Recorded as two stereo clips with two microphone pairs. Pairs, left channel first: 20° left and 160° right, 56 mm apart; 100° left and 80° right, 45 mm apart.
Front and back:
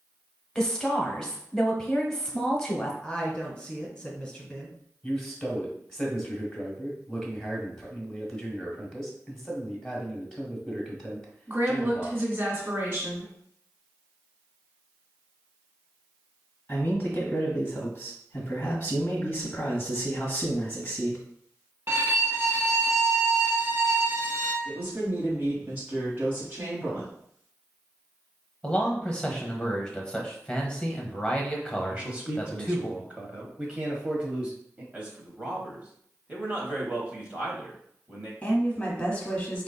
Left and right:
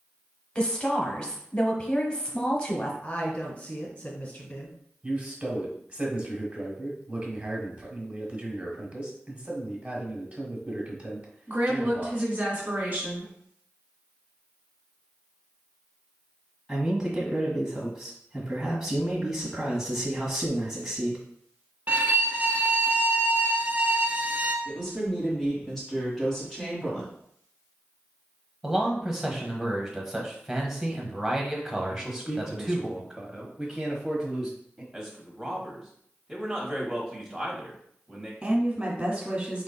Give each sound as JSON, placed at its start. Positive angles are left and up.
{"t": 0.6, "sound": "a woman speaking", "azimuth_deg": 85, "distance_m": 1.0}
{"t": 3.0, "sound": "a woman speaking", "azimuth_deg": 85, "distance_m": 1.5}
{"t": 5.0, "sound": "a man speaking", "azimuth_deg": -60, "distance_m": 1.5}
{"t": 11.5, "sound": "a woman speaking", "azimuth_deg": -110, "distance_m": 1.7}
{"t": 16.7, "sound": "a man speaking", "azimuth_deg": -20, "distance_m": 1.1}
{"t": 21.9, "sound": "a violin", "azimuth_deg": -120, "distance_m": 0.6}
{"t": 24.6, "sound": "a woman speaking", "azimuth_deg": 180, "distance_m": 1.6}
{"t": 28.6, "sound": "a man speaking", "azimuth_deg": -10, "distance_m": 1.0}
{"t": 31.9, "sound": "a man speaking", "azimuth_deg": -130, "distance_m": 1.1}
{"t": 33.6, "sound": "a man speaking", "azimuth_deg": -145, "distance_m": 0.9}
{"t": 34.9, "sound": "a man speaking", "azimuth_deg": -135, "distance_m": 1.3}
{"t": 38.4, "sound": "a woman speaking", "azimuth_deg": -30, "distance_m": 1.2}